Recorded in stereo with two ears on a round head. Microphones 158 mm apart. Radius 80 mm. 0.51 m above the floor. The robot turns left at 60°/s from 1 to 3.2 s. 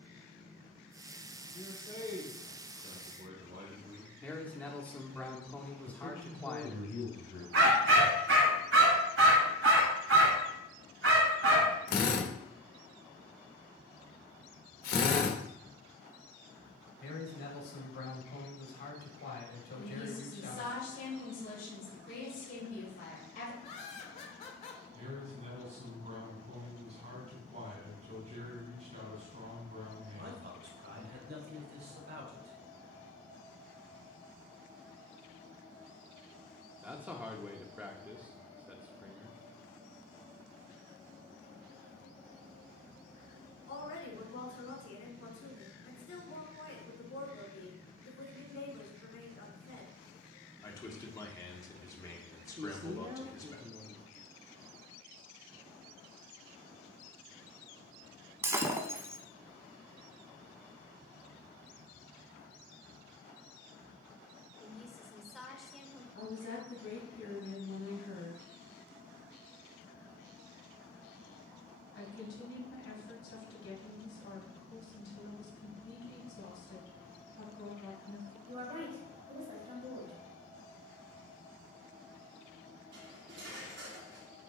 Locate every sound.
1.5 s a man speaking: 55° left, 2 m; by 4.1 s 45° right, 2 m
4.2 s a man speaking: 10° left (ahead or behind), 1.2 m
5.8 s a man speaking: 65° left (ahead or behind), 3 m
7.5 s a dog barking: 75° right (ahead or behind), 2.5 m
11.9 s a drill: 55° left (ahead or behind), 1.4 m
17.0 s a man speaking: 65° left (ahead or behind), 3 m
19.8 s a woman speaking: 50° left (ahead or behind), 2.5 m
23.6 s laughter: 40° left (ahead or behind), 1.6 m
24.9 s a man speaking: 35° right (ahead or behind), 4.5 m
30.2 s a man speaking: 60° right (ahead or behind), 2.0 m
36.8 s a man speaking: 10° right (ahead or behind), 0.7 m
43.7 s a woman speaking: 80° left, 4 m
50.6 s a man speaking: 20° left (ahead or behind), 1.2 m
52.6 s a man speaking: 25° right (ahead or behind), 0.7 m
58.4 s breaking glass: 15° right (ahead or behind), 0.8 m
64.6 s a woman speaking: centre (ahead or behind), 1.3 m
66.2 s a woman speaking: 60° left (ahead or behind), 3.5 m
72.0 s a woman speaking: 60° left (ahead or behind), 3 m
78.5 s a woman speaking: 35° right (ahead or behind), 4 m
82.9 s cutlery clinking: 65° right (ahead or behind), 3 m